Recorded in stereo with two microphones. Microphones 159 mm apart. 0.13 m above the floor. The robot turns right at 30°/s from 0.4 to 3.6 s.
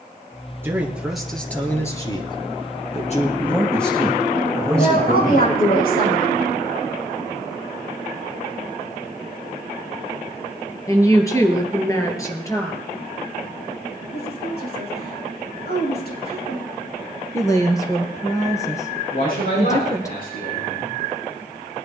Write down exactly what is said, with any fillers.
Jerry thrust his tongue in his cheek, but Joe broke his teeth, voicing More coffee out the way, son. And you, too, have been married some time. Missus Fincher says that. Oh, Mister Putnam. He lay in a sort of paralysis. Why should I laugh? asked the old man.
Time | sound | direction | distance
0.6 | a man speaking | 15° right | 2.5 m
3.4 | a man speaking | 10° left (ahead or behind) | 6.5 m
4.8 | a woman speaking | 60° left (ahead or behind) | 6.5 m
10.9 | a woman speaking | 20° left (ahead or behind) | 2.5 m
14.1 | a woman speaking | 75° left (ahead or behind) | 7.5 m
17.3 | a woman speaking | 20° left (ahead or behind) | 2.0 m
19.1 | a man speaking | 60° left (ahead or behind) | 6.5 m